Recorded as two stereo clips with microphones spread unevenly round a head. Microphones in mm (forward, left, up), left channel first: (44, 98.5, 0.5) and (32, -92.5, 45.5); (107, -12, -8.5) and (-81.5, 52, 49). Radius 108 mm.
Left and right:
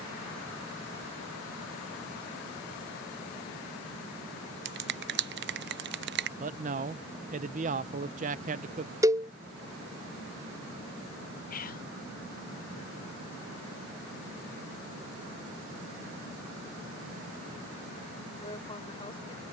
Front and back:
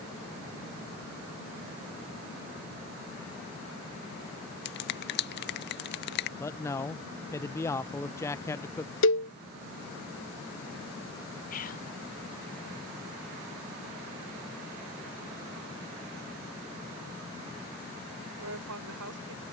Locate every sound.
4.7 s a finger snap: 65° right
6.4 s a man speaking: 110° right
9.0 s a cowbell: 15° right
11.5 s whispering: 35° left
18.4 s a woman speaking: 155° left